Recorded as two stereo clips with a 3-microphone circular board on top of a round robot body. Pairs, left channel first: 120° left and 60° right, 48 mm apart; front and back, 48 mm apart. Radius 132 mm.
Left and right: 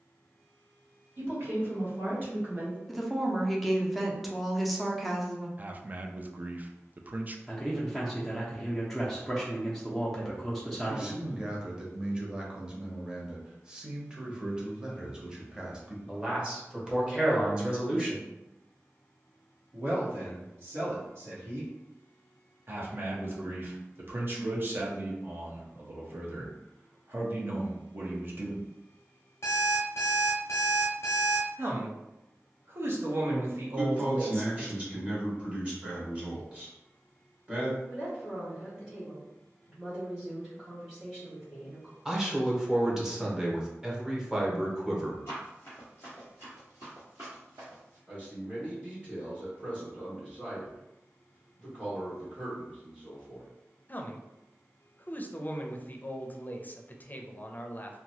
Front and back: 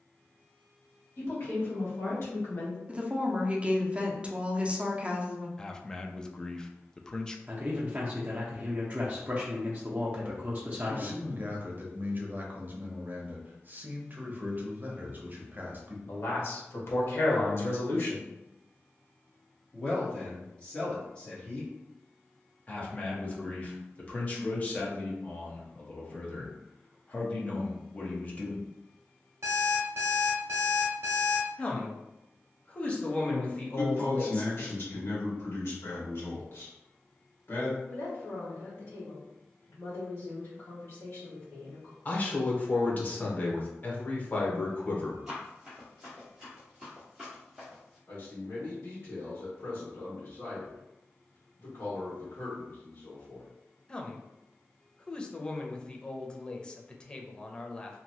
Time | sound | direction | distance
1.2 | a woman speaking | 30° right | 2.0 m
2.9 | a woman speaking | 155° right | 0.7 m
5.6 | a man speaking | 65° right | 0.5 m
7.5 | a man speaking | 150° right | 0.7 m
10.9 | a man speaking | 135° right | 0.8 m
16.1 | a man speaking | 5° left | 1.3 m
19.7 | a man speaking | 55° right | 1.3 m
22.7 | a man speaking | 45° right | 1.1 m
29.4 | an alarm clock | 155° left | 0.6 m
31.6 | a man speaking | 55° right | 1.0 m
33.7 | a man speaking | straight ahead | 1.8 m
37.9 | a woman speaking | 5° left | 1.4 m
42.0 | a man speaking | 10° left | 1.0 m
45.3 | running footsteps | 95° left | 1.0 m
48.1 | a man speaking | straight ahead | 1.5 m
53.9 | a man speaking | 65° left | 0.5 m